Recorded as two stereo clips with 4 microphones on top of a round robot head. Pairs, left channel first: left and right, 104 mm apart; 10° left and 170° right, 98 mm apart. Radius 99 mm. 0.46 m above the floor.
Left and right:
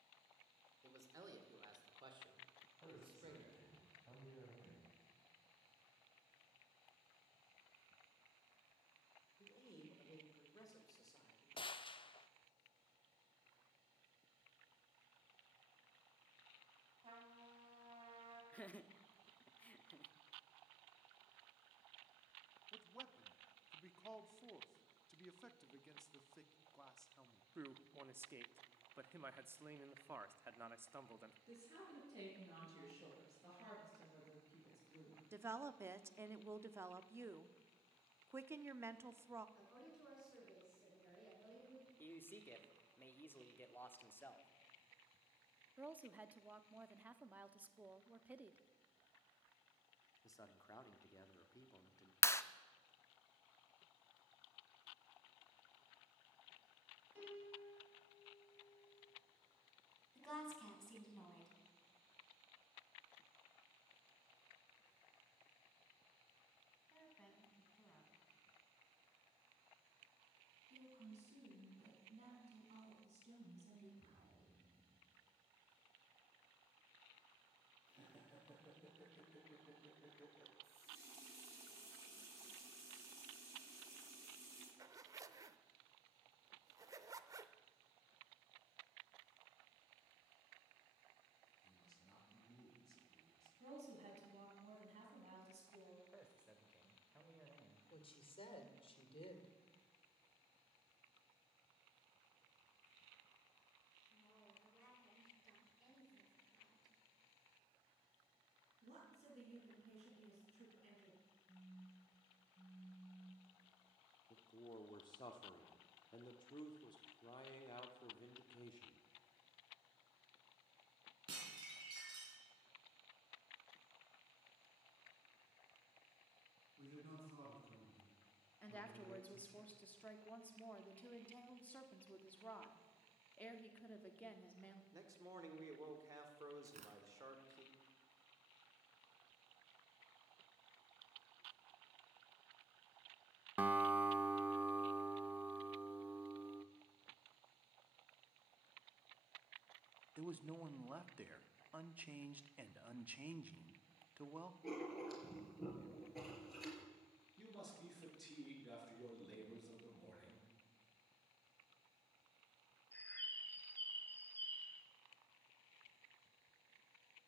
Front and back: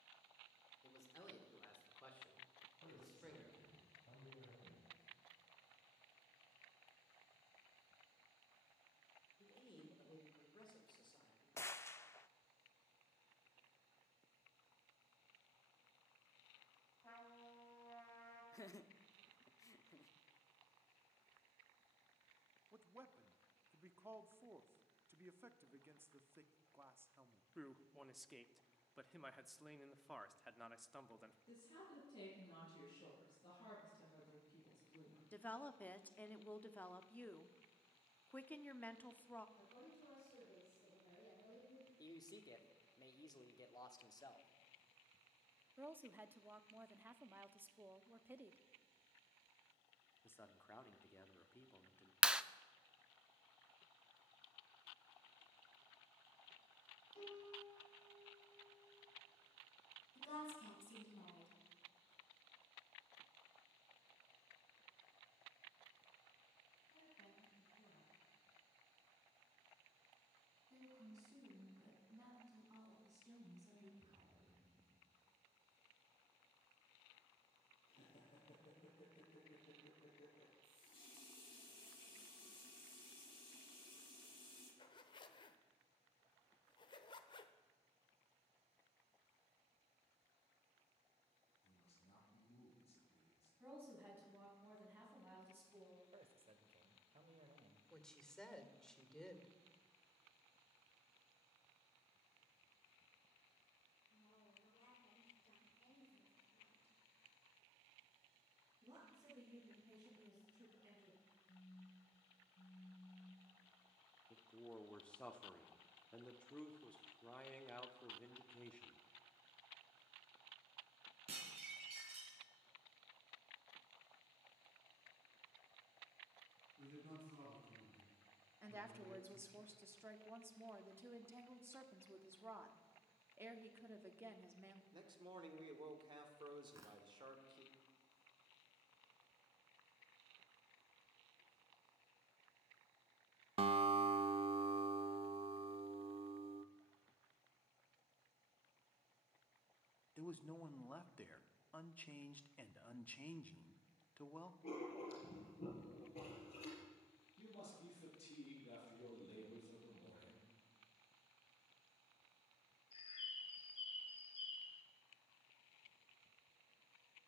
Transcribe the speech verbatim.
It was Elliot who asked the question. It was Springer. The aim of a progressive society What weapon could be called forth to be effective against the thick glass helmet? True, one escaped, but him I had slain in the forest had not I stumbled and... This habit of taking onto your shoulders the harvesting of the repeater's bloom. Develop it, and it will develop you. Quicken your mental throb. According to our surveys, Secretary, I believe he who seeketh may easily get lost himself. Girls who had to walk more than half a mile to school were pitied. The sudden crowding together of people didn't... The glass cap seemed annoyed. He will consume the ninety all stones of your power. Girls who had to walk more than half a mile to school. When she said, she did. What said the youth impatiently as the troop entered? The poor were suffering, and the truth was crying out for vindication. We did not follow him. And afterwards was forced to strike once more the two entangled serpents with his rod, ere he could have again his man. Next morning we awoke half frozen by the sharp teeth. There was no one left there, unchanged and unchanging, to welcome. You must be fatigued after your labors of the morning.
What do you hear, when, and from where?
0.8 s a man speaking: 35° right, 2.5 m; by 3.8 s 95° right, 2.5 m
2.8 s a man speaking: straight ahead, 3.5 m
9.4 s a man speaking: 40° left, 2.5 m
11.6 s a gunshot: 70° left, 0.5 m
17.0 s a trumpet: 60° right, 3 m
18.5 s laughter: 25° left, 0.8 m
22.7 s a man speaking: 165° left, 0.8 m
27.6 s a man speaking: 85° right, 0.7 m
31.5 s a woman speaking: 35° right, 8 m
35.3 s a woman speaking: 50° right, 0.8 m
39.5 s a woman speaking: 10° right, 6 m
42.0 s a man speaking: 30° left, 1.4 m
45.8 s a woman speaking: 140° right, 0.8 m
50.2 s a man speaking: 60° left, 1.2 m
52.2 s a clap: 115° left, 0.6 m
57.1 s a piano: 20° right, 9 m
60.1 s a woman speaking: 5° left, 5 m
66.9 s a woman speaking: 10° left, 4 m
70.7 s a woman speaking: 110° right, 5.5 m
74.0 s an explosion: 120° right, 2 m
77.9 s laughter: 15° right, 8 m
80.6 s a running tap: 30° right, 9 m
84.8 s a zipper: 35° right, 0.7 m
91.6 s a man speaking: 5° left, 7.5 m
93.6 s a woman speaking: 95° right, 4 m
96.1 s a man speaking: 170° right, 2 m
97.9 s a woman speaking: 90° left, 2 m
104.1 s a woman speaking: 5° right, 9 m
108.8 s a woman speaking: 115° right, 5.5 m
111.5 s a phone buzzing: 10° right, 6.5 m
114.3 s a man speaking: 85° left, 1.0 m
121.3 s dishes clattering: 140° right, 3.5 m
126.8 s a man speaking: 130° right, 5 m
128.6 s a woman speaking: 150° left, 1.4 m
134.9 s a man speaking: 145° right, 1.7 m
136.7 s tearing paper: 105° right, 0.9 m
143.6 s a guitar: 165° right, 0.5 m
150.2 s a man speaking: 40° right, 0.8 m
154.6 s writing: straight ahead, 4.5 m
157.4 s a man speaking: straight ahead, 8 m
162.9 s a bird: 20° left, 1.2 m